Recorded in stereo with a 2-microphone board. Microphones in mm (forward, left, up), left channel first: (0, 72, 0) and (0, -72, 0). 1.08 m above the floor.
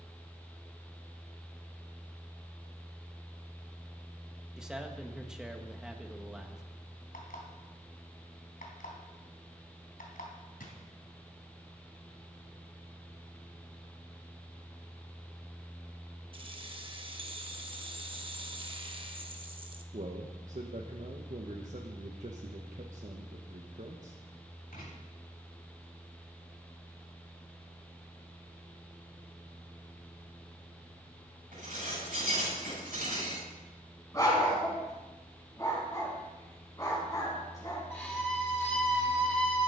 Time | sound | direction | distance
4.6 | a man speaking | 5° right (ahead or behind) | 1.5 m
7.1 | an alarm clock | 70° left (ahead or behind) | 3.5 m
10.6 | a drawer | 75° left (ahead or behind) | 2.5 m
16.3 | keys jangling | 35° right (ahead or behind) | 1.2 m
19.9 | a man speaking | 55° right (ahead or behind) | 1.2 m
24.7 | writing | 80° left | 7.5 m
31.5 | dishes clattering | 65° right (ahead or behind) | 8.5 m
34.1 | a dog barking | 25° left (ahead or behind) | 4.5 m
37.9 | a violin | 15° left (ahead or behind) | 6.5 m